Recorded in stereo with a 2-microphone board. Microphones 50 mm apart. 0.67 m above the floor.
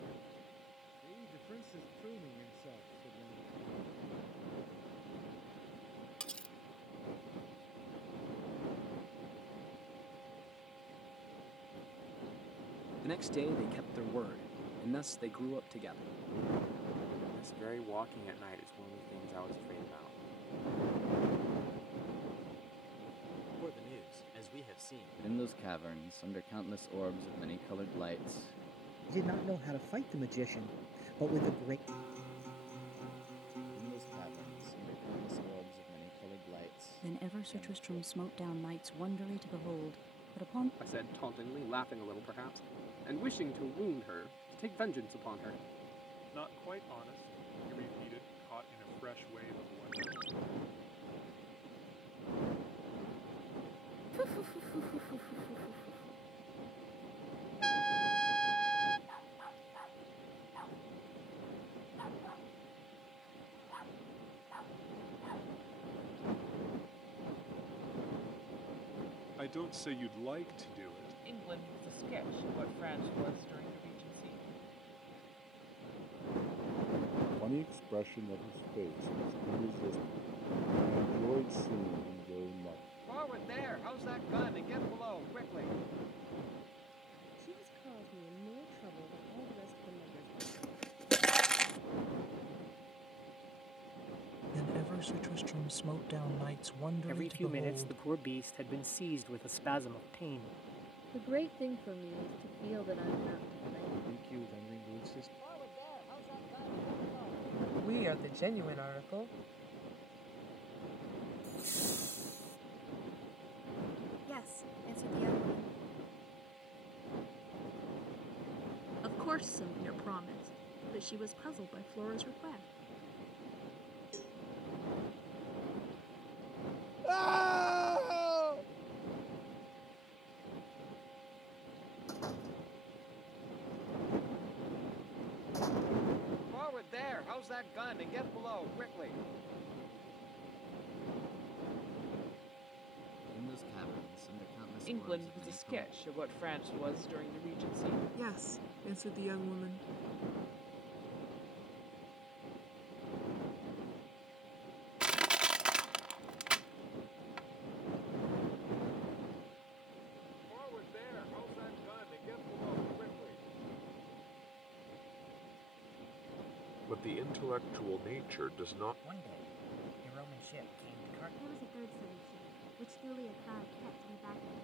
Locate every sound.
1.0 s a man speaking: 65° left (ahead or behind)
6.2 s cutlery clinking: 20° left (ahead or behind)
13.0 s a man speaking: 10° right (ahead or behind)
17.3 s a man speaking: 55° left (ahead or behind)
23.6 s a man speaking: 10° left (ahead or behind)
25.2 s a man speaking: 30° left (ahead or behind)
29.1 s a man speaking: 85° right
31.9 s a guitar: 55° right (ahead or behind)
33.7 s a man speaking: 80° right
37.0 s a woman speaking: 10° right (ahead or behind)
40.8 s a man speaking: 40° left (ahead or behind)
46.3 s a man speaking: 40° left (ahead or behind)
49.9 s a ringtone: 30° right (ahead or behind)
54.1 s laughter: 10° right (ahead or behind)
57.6 s a trumpet: 15° left (ahead or behind)
59.1 s a dog barking: 35° left (ahead or behind)
69.4 s a man speaking: 5° right (ahead or behind)
71.2 s a woman speaking: 30° right (ahead or behind)
77.3 s a man speaking: 60° right (ahead or behind)
83.1 s a woman speaking: 10° left (ahead or behind)
87.4 s a woman speaking: 80° right
90.4 s a pop: 15° left (ahead or behind)
94.5 s a woman speaking: centre (ahead or behind)
97.1 s a man speaking: 35° left (ahead or behind)
101.1 s a woman speaking: 40° right (ahead or behind)
104.0 s a man speaking: 10° right (ahead or behind)
105.4 s a woman speaking: 70° left (ahead or behind)
107.8 s a woman speaking: 80° right
111.4 s laughter: 50° left (ahead or behind)
114.3 s a woman speaking: 45° left (ahead or behind)
119.0 s a woman speaking: 20° right (ahead or behind)
124.1 s a cowbell: 50° right (ahead or behind)
127.0 s a scream: 5° right (ahead or behind)
132.1 s a door slam: 85° left
136.5 s a woman speaking: 5° right (ahead or behind)
143.3 s a man speaking: 5° left (ahead or behind)
144.9 s a woman speaking: 20° right (ahead or behind)
148.2 s a woman speaking: 50° right (ahead or behind)
155.0 s crushing: 20° right (ahead or behind)
160.5 s a woman speaking: 45° left (ahead or behind)
166.9 s a man speaking: 30° right (ahead or behind)
169.0 s a man speaking: 45° right (ahead or behind)
171.4 s a woman speaking: 15° right (ahead or behind)